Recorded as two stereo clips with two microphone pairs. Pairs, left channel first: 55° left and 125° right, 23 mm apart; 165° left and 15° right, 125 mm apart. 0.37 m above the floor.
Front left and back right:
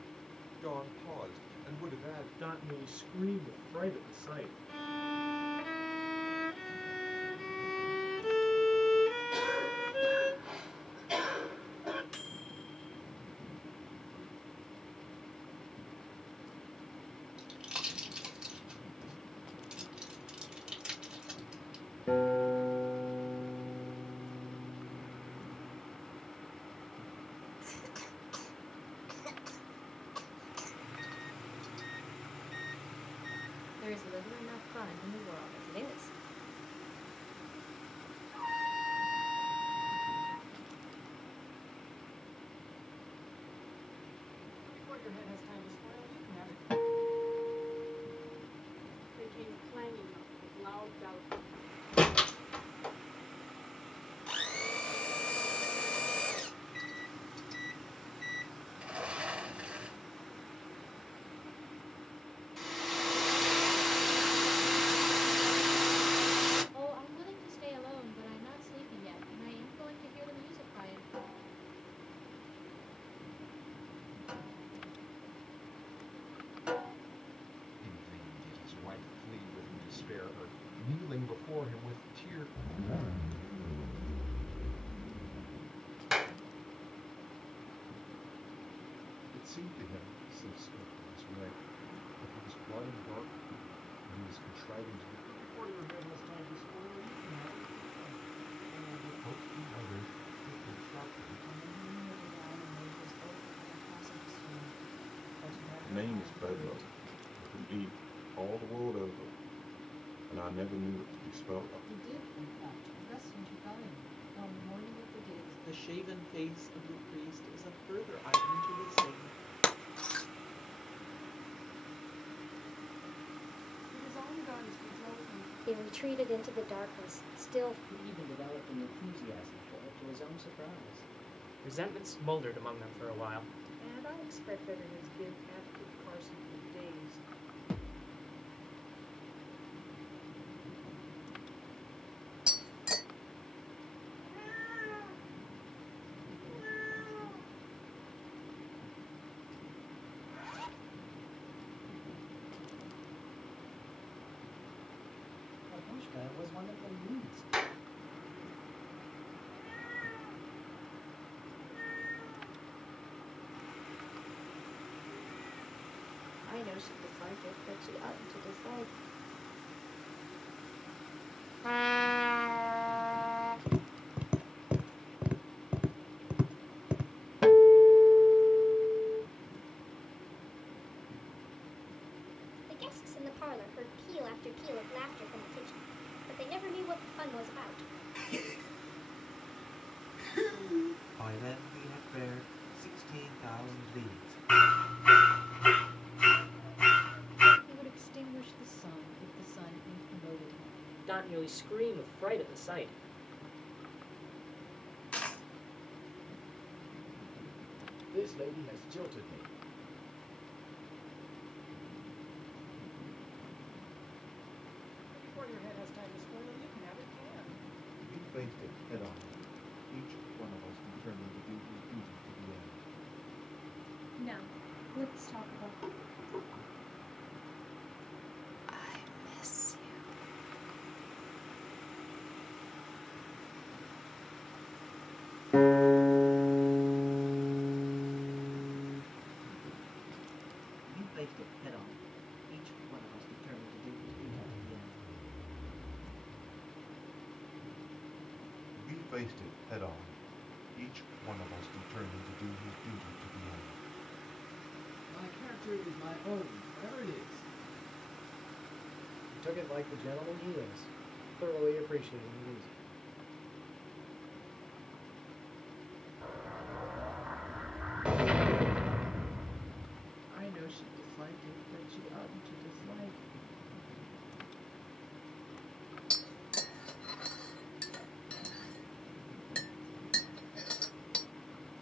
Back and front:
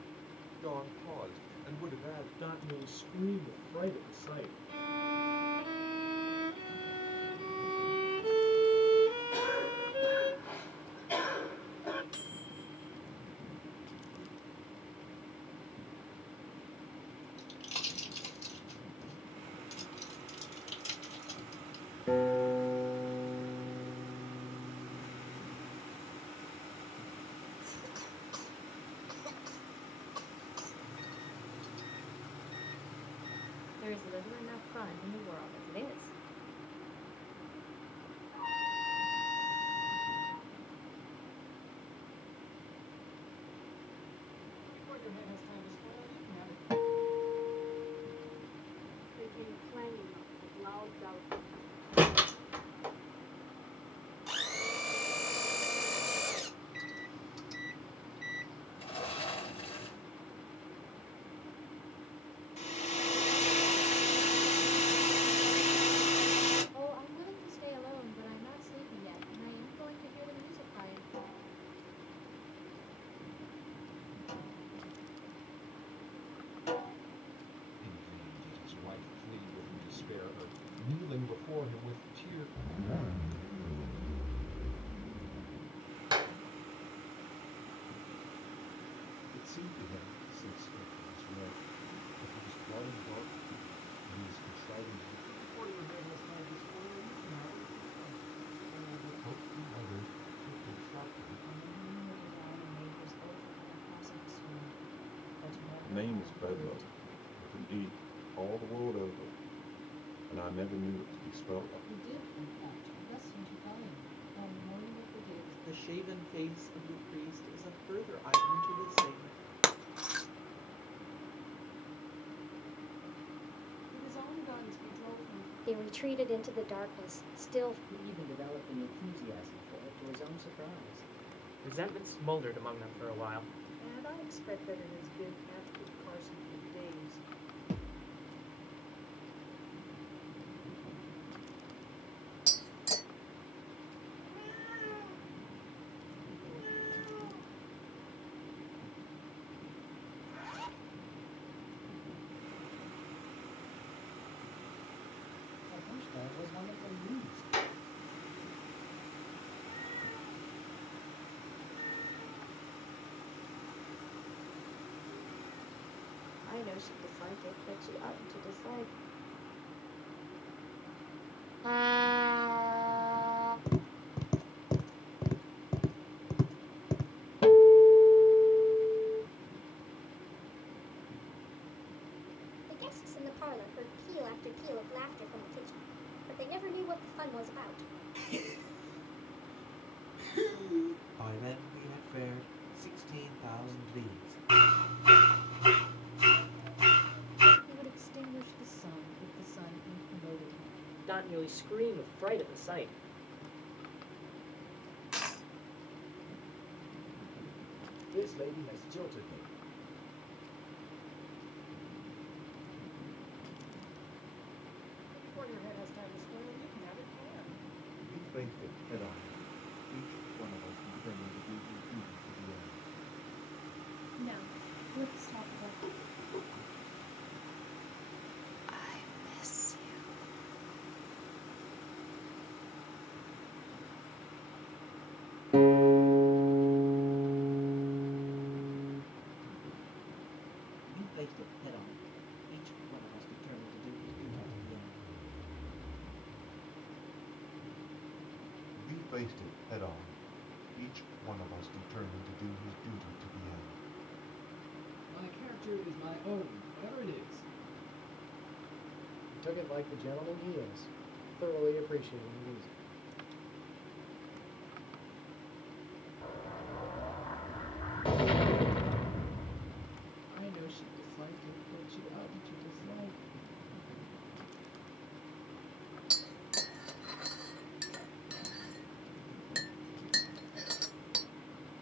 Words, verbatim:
Dawn paused, and would have added. Dot nearly screamed with fright at the sight. There's little enough fun in the world as it is. They came clanging up with loud galloping. Kneeling before him with tears. It seemed to him, said Smith in his way, that he was plotting dark, and he was contriving to do before your head has time to spoil, you can have it. And I would hope the others would construct it. Maine is Pueblo, indeed, all the world over. And I never knew it to be spelled out. You did, in fact. Thus you divine. On the morning of the day, the shaven face of the priest is a further item to the segment. It is on guns we drove him. He retreated into the darkness, still. He even developed an enthusiasm for it to his own surprise. Resentment smoldered among them for a while. And I expect that it has been after Carson for days. Was one of the least. I know she decided that she oughtn't to decide. The guests in the parlor heard peal after peal of laughter from the kitchen. But they never knew what the fun was about. By then we had fared sixteen thousand leagues. He would extinguish the sun if the sun incommoded him. Dot nearly screamed with fright at the sight. This lady has jilted me. Before your head has time to spoil, you can have it can. We faced it head on. Each one of us determined to do his duty to the end. No, let's talk about it. I miss you. We faced it head on. Each one of us determined to do his duty to the end. We faced it head on, each one of us determined to do his duty to the end. My character is my own, whatever it is. He took it like the gentleman he is, thoroughly appreciating the music. I know she disliked it, but she oughtn't to dislike.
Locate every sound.
0.6 s a woman speaking: 15° right, 1.2 m; by 2.3 s 150° right, 1.2 m
2.4 s a man speaking: 165° right, 2 m
4.7 s a violin: 25° right, 1.7 m
9.3 s a cough: 140° right, 1.3 m
12.1 s a microwave: 10° right, 1.3 m
17.4 s a pop: straight behind, 2.5 m
22.1 s a guitar: 80° left, 1.2 m
27.6 s a cough: 10° left, 1.7 m
30.8 s a microwave: 20° right, 1.5 m
33.8 s a woman speaking: 95° left, 0.8 m
38.3 s a trumpet: 155° left, 2.5 m
44.6 s a man speaking: 155° left, 2 m
46.7 s a guitar: 45° left, 1.4 m
49.2 s a woman speaking: 5° right, 1.2 m
51.3 s a door slam: 55° left, 0.9 m
54.3 s a blender: 70° left, 1.6 m
56.6 s a microwave: 55° left, 0.6 m
58.7 s a sliding door: 155° right, 0.9 m
62.6 s a hair dryer: 140° left, 1.2 m
66.7 s a woman speaking: 105° left, 1.1 m
71.1 s a cupboard door: 170° right, 1.7 m
77.8 s a man speaking: 10° right, 1.7 m
82.6 s a zipper: 80° left, 0.7 m
86.1 s a clap: 50° right, 0.8 m
89.3 s a man speaking: 150° left, 2.5 m
95.3 s a man speaking: 155° right, 1.5 m
99.2 s a man speaking: 30° left, 3 m
101.5 s a woman speaking: 140° left, 1.9 m
105.8 s a man speaking: 175° left, 1.4 m
111.9 s a woman speaking: 160° left, 2.5 m
115.7 s a woman speaking: 35° left, 1.0 m
118.3 s breaking glass: 60° left, 0.6 m
123.9 s a woman speaking: 175° left, 2.5 m
125.7 s a woman speaking: 110° right, 0.8 m
127.9 s a man speaking: 50° left, 1.2 m
131.6 s a man speaking: 45° right, 0.9 m
133.8 s a woman speaking: 155° right, 1.0 m
137.7 s a thud: straight ahead, 2 m
142.5 s tapping: 170° right, 2 m
144.2 s a cat meowing: 15° left, 2.5 m
150.2 s a zipper: 70° left, 0.9 m
155.7 s a man speaking: 150° left, 1.8 m
157.5 s a clap: 165° left, 2.5 m
159.5 s a cat meowing: 10° left, 1.1 m
166.4 s a woman speaking: 175° right, 1.3 m
171.6 s a trumpet: straight ahead, 0.7 m
173.7 s tapping: 140° right, 0.7 m
177.4 s a guitar: 150° left, 0.7 m
182.7 s a woman speaking: 50° right, 0.9 m
188.2 s a gasp: 10° left, 2.5 m
191.2 s a man speaking: 20° left, 2.5 m
194.5 s hammering: 30° left, 3 m
197.7 s a woman speaking: 40° left, 1.1 m
201.1 s a man speaking: 20° left, 1.2 m
205.1 s a dropped coin: 65° left, 1.2 m
208.1 s a man speaking: 150° right, 1.0 m
215.1 s a man speaking: 105° left, 1.4 m
218.0 s a man speaking: 95° left, 1.0 m
224.2 s a woman speaking: 10° right, 2.5 m
225.8 s a rattle: 155° left, 2.5 m
228.7 s whispering: 70° left, 0.8 m
235.5 s a guitar: 30° left, 2 m
240.8 s a man speaking: 165° right, 2 m
244.1 s a zipper: 130° right, 0.8 m
248.8 s a man speaking: 120° left, 1.8 m
255.1 s a man speaking: 10° right, 2.5 m
259.3 s a man speaking: 170° right, 1.2 m
266.2 s an explosion: 155° right, 0.8 m
270.3 s a woman speaking: 165° right, 2.5 m
276.1 s tapping: 65° left, 0.9 m